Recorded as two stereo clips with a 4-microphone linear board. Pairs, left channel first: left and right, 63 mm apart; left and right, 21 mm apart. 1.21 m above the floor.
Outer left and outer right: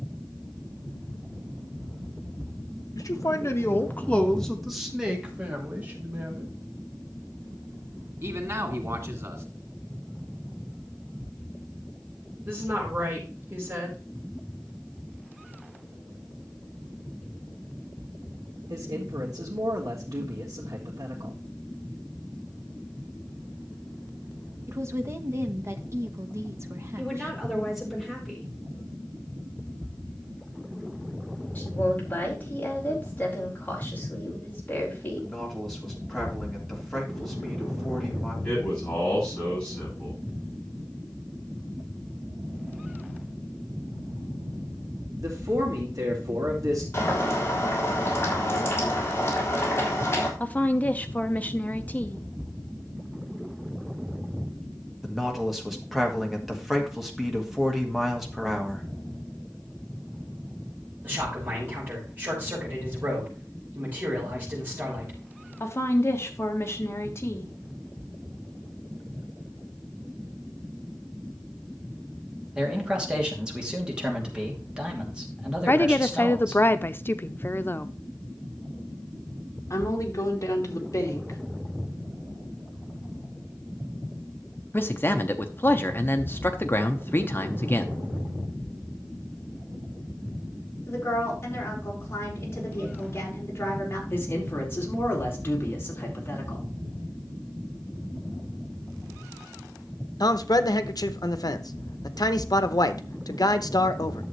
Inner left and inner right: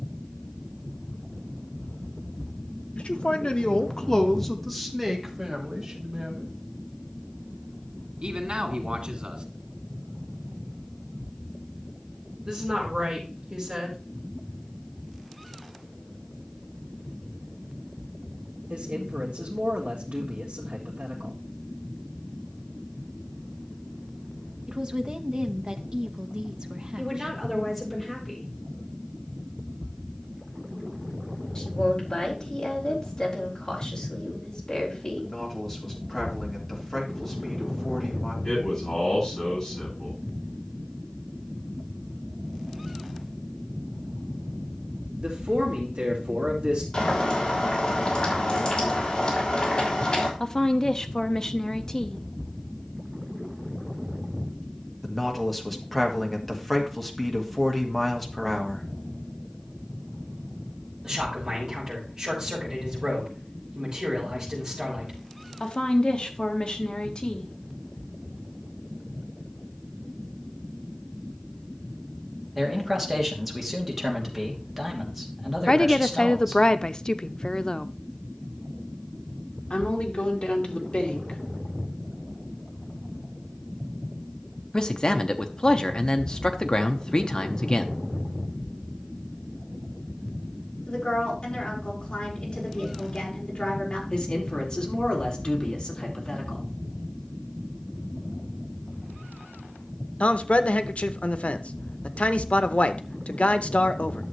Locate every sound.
3.0 s a man speaking: 65° left (ahead or behind), 1.4 m; by 6.5 s 30° right (ahead or behind), 3 m
8.2 s a man speaking: 50° right (ahead or behind), 2 m
12.4 s a woman speaking: 35° right (ahead or behind), 4.5 m
18.7 s a man speaking: 75° right (ahead or behind), 1.8 m
24.7 s a woman speaking: 45° right (ahead or behind), 1.1 m
27.0 s a woman speaking: centre (ahead or behind), 4.5 m
31.6 s a woman speaking: 25° left (ahead or behind), 4.5 m
35.2 s a man speaking: 5° left (ahead or behind), 4 m
38.4 s a man speaking: 15° left (ahead or behind), 8 m
45.2 s a man speaking: 65° right (ahead or behind), 2.5 m
46.9 s boiling: 40° left (ahead or behind), 4 m
50.4 s a woman speaking: 25° left (ahead or behind), 1.0 m
55.0 s a man speaking: centre (ahead or behind), 1.9 m
61.0 s a man speaking: 30° right (ahead or behind), 5.5 m
65.6 s a woman speaking: 40° left (ahead or behind), 1.4 m
72.5 s a man speaking: 15° right (ahead or behind), 2.5 m
75.7 s a woman speaking: 35° left (ahead or behind), 0.5 m
79.7 s a woman speaking: 50° left (ahead or behind), 2.5 m
84.7 s a man speaking: 35° left (ahead or behind), 1.1 m
90.9 s a woman speaking: 40° left (ahead or behind), 4.5 m
94.1 s a man speaking: 35° left (ahead or behind), 3 m
100.2 s a man speaking: 90° left, 0.8 m